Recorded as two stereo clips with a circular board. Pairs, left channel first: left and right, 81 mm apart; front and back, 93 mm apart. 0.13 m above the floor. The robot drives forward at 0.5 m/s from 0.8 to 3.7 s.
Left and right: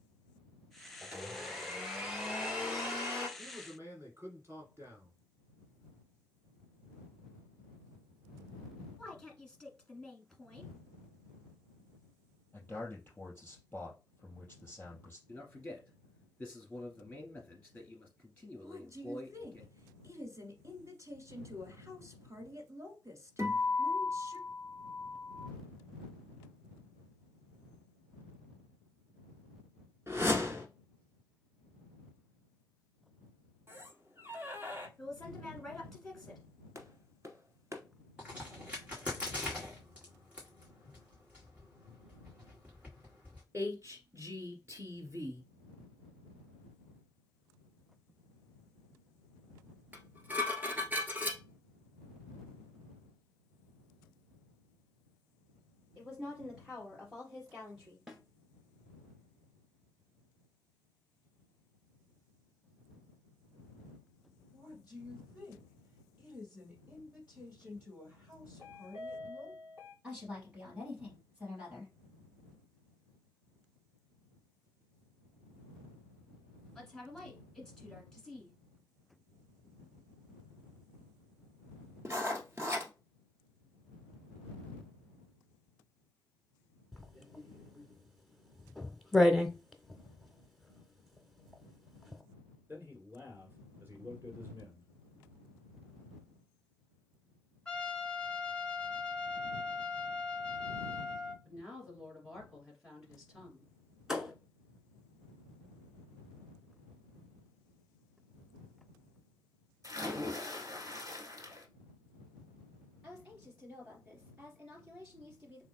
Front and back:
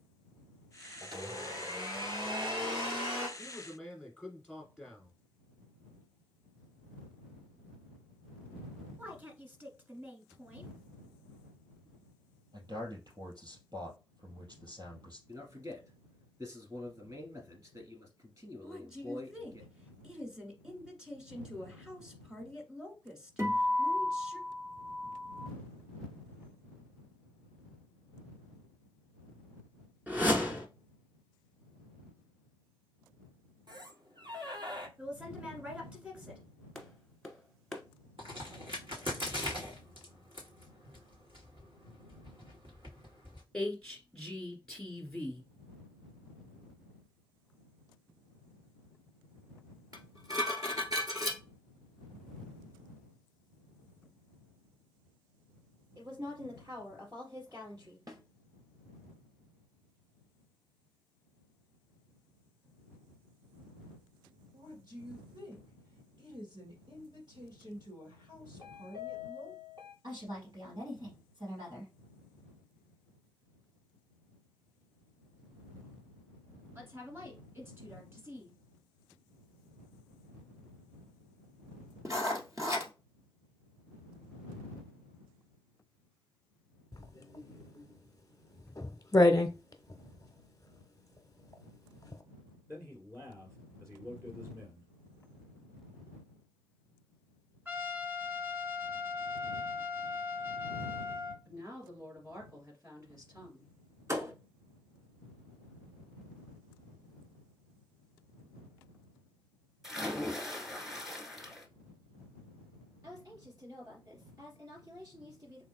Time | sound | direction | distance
1.0 | a blender | 160° right | 1.9 m
3.4 | a man speaking | 85° right | 2.0 m
9.0 | a woman speaking | 155° left | 1.1 m
12.5 | a man speaking | 155° left | 3 m
15.3 | a man speaking | 155° left | 1.7 m
18.6 | a woman speaking | 100° right | 1.4 m
23.4 | a guitar | 130° right | 1.4 m
30.1 | a whoosh | 120° right | 1.1 m
33.7 | a squeak | 150° right | 0.8 m
35.0 | a woman speaking | 160° left | 1.2 m
36.8 | a clap | 85° right | 1.1 m
38.2 | a crack | 165° right | 2 m
43.5 | a woman speaking | 80° right | 1.6 m
49.9 | dishes clattering | 150° right | 1.3 m
56.0 | a woman speaking | 170° right | 2.5 m
58.1 | a snare drum | straight behind | 0.8 m
64.5 | a woman speaking | 160° right | 2.5 m
68.6 | a chime | 155° right | 1.9 m
70.0 | a woman speaking | 160° right | 2.5 m
76.8 | a woman speaking | 170° left | 1.4 m
82.0 | writing | 140° right | 1.3 m
86.9 | writing | 5° left | 0.5 m
92.7 | a man speaking | 135° right | 2 m
97.7 | a trumpet | 150° left | 0.6 m
101.5 | a woman speaking | 170° right | 2.0 m
104.1 | a thud | 170° right | 0.8 m
109.8 | a splash | 95° right | 1.0 m
113.0 | a woman speaking | 170° right | 2.5 m